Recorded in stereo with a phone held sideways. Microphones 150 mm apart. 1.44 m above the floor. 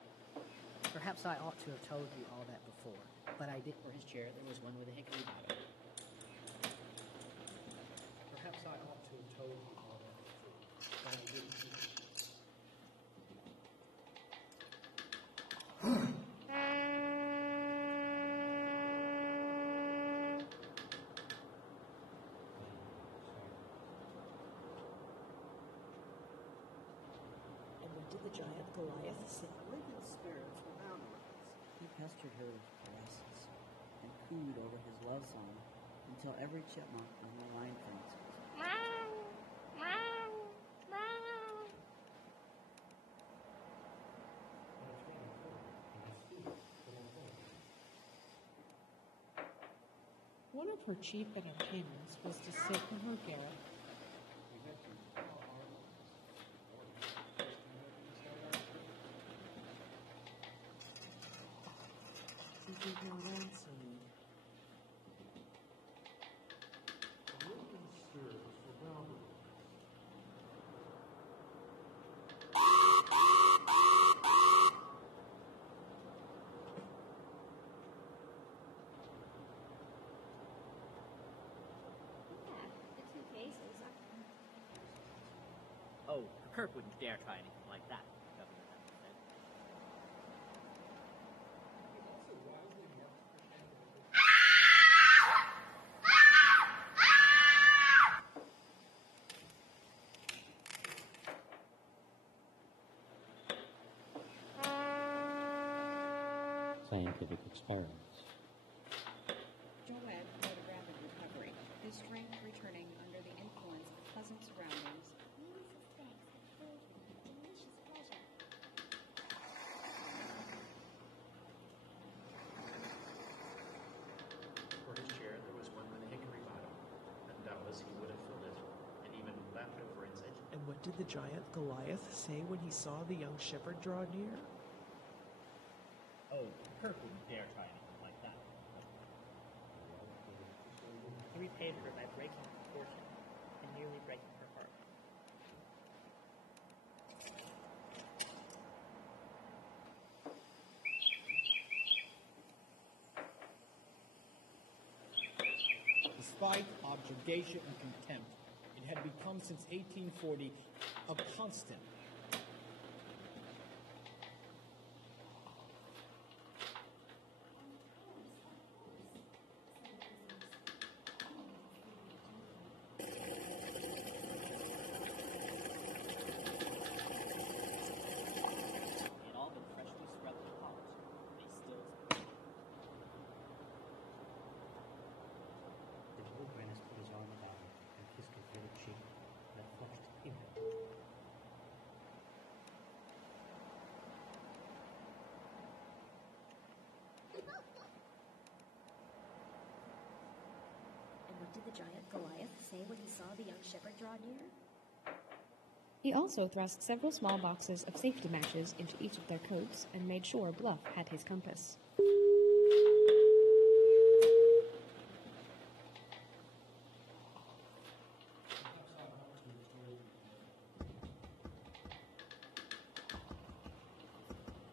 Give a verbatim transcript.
Perhaps I ought to have told you all that before, but I didn't. For his chair, there was one with a hickory bottom. Perhaps I ought to have told you all that before, but I didn't. And what did the giant Goliath say? Lincoln's spirits were down. He pestered her with caresses and cooed over his love song until every chipmunk on the line fence was meow, meow, meow. One of her chief entertainments was to sit in her garret She's not answering. The Lincoln spirits were down. Yeah, the two cases. Oh, Kirk wouldn't dare try anything like that, Governor Adams said. Scientific experiments. Joab had a rapid recovery, his strength returning under the influence of pleasant surroundings. Means of thanks and filled with delicious pleasure. For his chair, there was one with a hickory bottom, and doubtless he would have filled it, and even laughed over its edge. And what did the giant Goliath say when he saw the young shepherd draw near? Oh, Kirk wouldn't dare try anything like that. He repaid her by breaking her fortune and nearly breaking her heart. Despite objurgation and contempt, it had become since eighteen forty a constant. Put his arm about her and kissed her favorite cheek that flushed pinkly. And what did the giant Goliath say when he saw the young shepherd draw near? He also thrust several small boxes of safety matches into each of their coats and made sure Bluff had his compass.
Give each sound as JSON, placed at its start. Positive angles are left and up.
{"t": 0.9, "sound": "a man speaking", "side_deg": 10, "distance_m": 0.6}
{"t": 3.8, "sound": "a man speaking", "side_deg": -60, "distance_m": 2.5}
{"t": 6.0, "sound": "ticking", "side_deg": 30, "distance_m": 6.5}
{"t": 8.3, "sound": "a man speaking", "side_deg": -70, "distance_m": 4.5}
{"t": 10.8, "sound": "breathing", "side_deg": 20, "distance_m": 3.5}
{"t": 16.5, "sound": "a trumpet", "side_deg": -65, "distance_m": 0.7}
{"t": 22.5, "sound": "a man speaking", "side_deg": -50, "distance_m": 8.0}
{"t": 27.8, "sound": "a woman speaking", "side_deg": -50, "distance_m": 3.5}
{"t": 29.6, "sound": "a man speaking", "side_deg": -20, "distance_m": 2.5}
{"t": 31.8, "sound": "a man speaking", "side_deg": -80, "distance_m": 1.0}
{"t": 38.5, "sound": "a cat meowing", "side_deg": 5, "distance_m": 0.8}
{"t": 44.8, "sound": "a man speaking", "side_deg": -60, "distance_m": 5.0}
{"t": 50.5, "sound": "a woman speaking", "side_deg": 45, "distance_m": 1.3}
{"t": 52.5, "sound": "a child speaking", "side_deg": -85, "distance_m": 6.0}
{"t": 54.5, "sound": "a man speaking", "side_deg": -80, "distance_m": 4.0}
{"t": 60.8, "sound": "dripping", "side_deg": 15, "distance_m": 1.5}
{"t": 62.6, "sound": "a woman speaking", "side_deg": 20, "distance_m": 2.0}
{"t": 67.3, "sound": "a man speaking", "side_deg": -5, "distance_m": 4.5}
{"t": 72.5, "sound": "an alarm", "side_deg": -40, "distance_m": 1.3}
{"t": 76.8, "sound": "a snare drum", "side_deg": 10, "distance_m": 2.5}
{"t": 82.3, "sound": "a woman speaking", "side_deg": -50, "distance_m": 3.5}
{"t": 84.0, "sound": "a woman speaking", "side_deg": -25, "distance_m": 10.0}
{"t": 86.1, "sound": "a man speaking", "side_deg": -10, "distance_m": 0.9}
{"t": 91.9, "sound": "a woman speaking", "side_deg": -85, "distance_m": 4.0}
{"t": 94.1, "sound": "a scream", "side_deg": -10, "distance_m": 0.9}
{"t": 99.3, "sound": "a crack", "side_deg": 0, "distance_m": 5.0}
{"t": 104.6, "sound": "a trumpet", "side_deg": -10, "distance_m": 2.0}
{"t": 106.8, "sound": "a man speaking", "side_deg": -45, "distance_m": 0.7}
{"t": 109.9, "sound": "a woman speaking", "side_deg": -75, "distance_m": 2.0}
{"t": 115.2, "sound": "a woman speaking", "side_deg": -40, "distance_m": 3.5}
{"t": 119.2, "sound": "a sliding door", "side_deg": 25, "distance_m": 3.5}
{"t": 124.9, "sound": "a man speaking", "side_deg": 0, "distance_m": 6.5}
{"t": 130.5, "sound": "a woman speaking", "side_deg": -5, "distance_m": 1.1}
{"t": 136.3, "sound": "a man speaking", "side_deg": 80, "distance_m": 1.3}
{"t": 139.7, "sound": "a man speaking", "side_deg": -50, "distance_m": 6.0}
{"t": 141.3, "sound": "a man speaking", "side_deg": 75, "distance_m": 1.3}
{"t": 147.1, "sound": "keys jangling", "side_deg": -60, "distance_m": 2.5}
{"t": 150.8, "sound": "a bird", "side_deg": 65, "distance_m": 0.6}
{"t": 156.2, "sound": "a man speaking", "side_deg": -55, "distance_m": 1.0}
{"t": 167.5, "sound": "a woman speaking", "side_deg": 30, "distance_m": 10.0}
{"t": 173.0, "sound": "boiling", "side_deg": 65, "distance_m": 1.3}
{"t": 179.2, "sound": "a man speaking", "side_deg": 55, "distance_m": 1.9}
{"t": 182.1, "sound": "a pop", "side_deg": -10, "distance_m": 1.4}
{"t": 186.2, "sound": "a man speaking", "side_deg": -75, "distance_m": 4.0}
{"t": 190.6, "sound": "a cowbell", "side_deg": 45, "distance_m": 3.5}
{"t": 197.3, "sound": "a giggle", "side_deg": -25, "distance_m": 1.5}
{"t": 201.3, "sound": "a woman speaking", "side_deg": 10, "distance_m": 2.0}
{"t": 206.0, "sound": "a woman speaking", "side_deg": -55, "distance_m": 0.6}
{"t": 212.0, "sound": "an alarm", "side_deg": -10, "distance_m": 0.9}
{"t": 218.6, "sound": "a man speaking", "side_deg": -45, "distance_m": 9.0}
{"t": 220.8, "sound": "tapping", "side_deg": -20, "distance_m": 1.8}